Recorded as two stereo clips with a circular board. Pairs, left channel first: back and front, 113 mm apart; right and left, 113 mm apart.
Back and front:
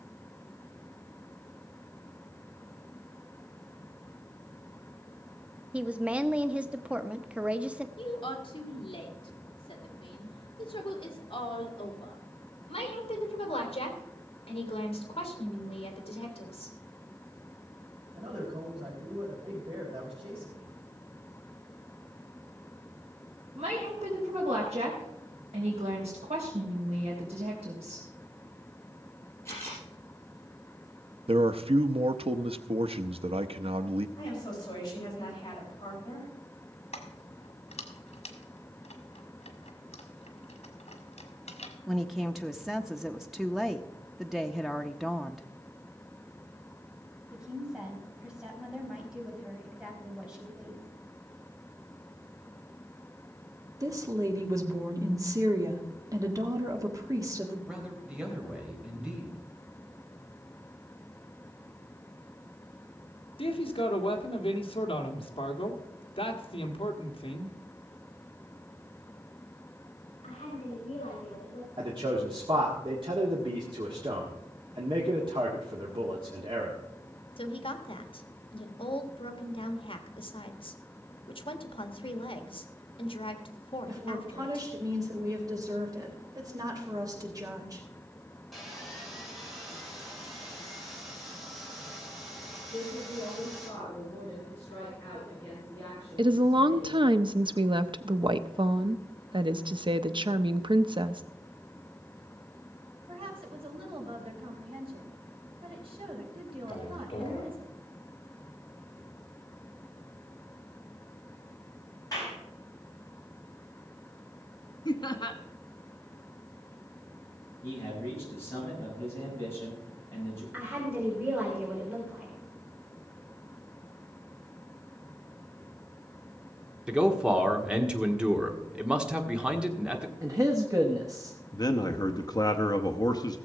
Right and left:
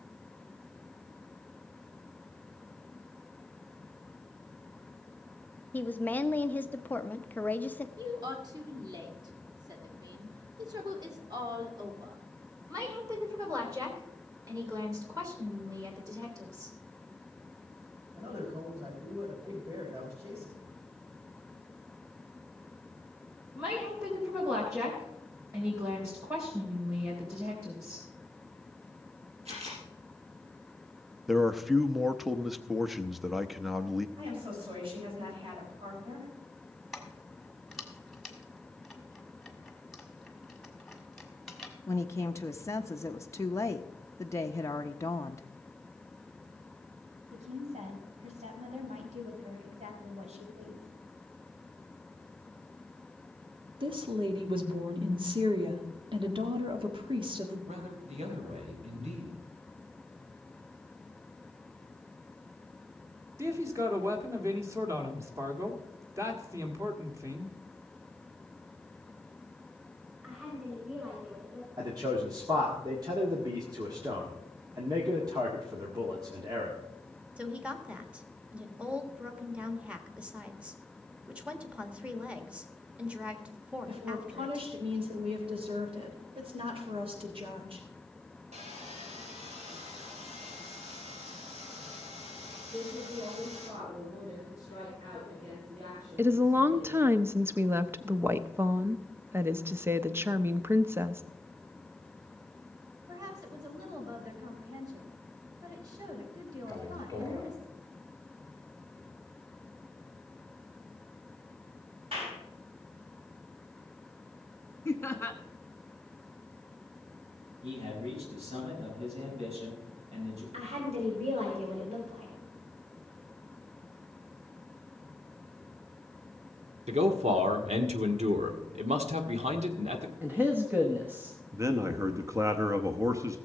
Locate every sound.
5.7 s a woman speaking: 55° right, 0.6 m
8.0 s a woman speaking: 140° left, 2.5 m
12.7 s a woman speaking: 145° left, 3.5 m
18.1 s a man speaking: 35° left, 4.5 m
23.6 s a woman speaking: 25° left, 3 m
29.4 s a camera shutter: 115° left, 5.5 m
31.3 s a man speaking: straight ahead, 0.8 m
34.2 s a woman speaking: 130° left, 5 m
36.9 s keys jangling: straight behind, 1.6 m
41.9 s a woman speaking: 85° right, 0.6 m
47.3 s a woman speaking: 80° left, 4 m
53.8 s a woman speaking: 55° left, 1.8 m
57.7 s a man speaking: 80° left, 3.5 m
63.4 s a man speaking: 150° left, 1.8 m
70.2 s a woman speaking: 165° left, 3.5 m
71.8 s a man speaking: 40° left, 1.7 m
77.4 s a woman speaking: 165° left, 1.5 m
83.9 s a woman speaking: 55° left, 3.5 m
88.5 s sawing: 90° left, 3.5 m
92.7 s a woman speaking: 115° left, 7.5 m
96.2 s a woman speaking: 25° left, 0.7 m
103.1 s a woman speaking: 35° left, 3.5 m
106.7 s a man speaking: 140° left, 3 m
112.1 s a clap: 120° left, 5.5 m
114.8 s laughter: 150° right, 1.2 m
117.6 s a man speaking: 110° left, 6.5 m
120.5 s a woman speaking: 75° left, 3 m
126.9 s a man speaking: 80° left, 1.5 m
130.2 s a man speaking: 30° left, 1.3 m
131.5 s a man speaking: 140° left, 0.8 m